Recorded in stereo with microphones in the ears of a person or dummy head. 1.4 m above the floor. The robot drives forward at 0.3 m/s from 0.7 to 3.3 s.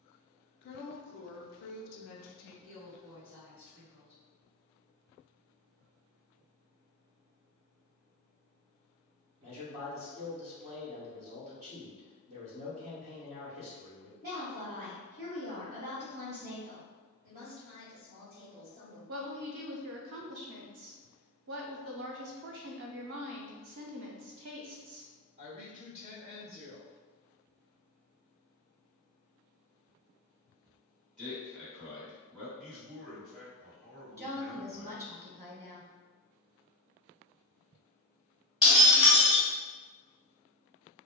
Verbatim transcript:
Colonel McClure proved an entertaining. The old boy's eyes twinkled. Measured by the skill displayed and the result achieved, there is no campaign in our history with... Now, thought I, here we are, about to climb Snakeville. We must find a small table somewhere. What will you do with your accomplishments? What with the largest portion of your mind, sentiments, tastes? I read to Ten Enzio. Dick, I cried. Well, these were, in fact, a horrible... Jonathan is much occupied now.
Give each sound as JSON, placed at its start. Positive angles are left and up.
{"t": 0.6, "sound": "a woman speaking", "side_deg": 55, "distance_m": 0.7}
{"t": 2.6, "sound": "a woman speaking", "side_deg": -5, "distance_m": 1.6}
{"t": 9.4, "sound": "a man speaking", "side_deg": -35, "distance_m": 1.3}
{"t": 14.2, "sound": "a woman speaking", "side_deg": -50, "distance_m": 1.1}
{"t": 17.2, "sound": "a woman speaking", "side_deg": -45, "distance_m": 1.4}
{"t": 19.1, "sound": "a woman speaking", "side_deg": -60, "distance_m": 0.5}
{"t": 25.4, "sound": "a woman speaking", "side_deg": -30, "distance_m": 1.4}
{"t": 31.2, "sound": "a man speaking", "side_deg": 5, "distance_m": 1.9}
{"t": 32.6, "sound": "a man speaking", "side_deg": 0, "distance_m": 1.8}
{"t": 34.2, "sound": "a woman speaking", "side_deg": -25, "distance_m": 0.6}
{"t": 38.6, "sound": "breaking glass", "side_deg": 0, "distance_m": 2.0}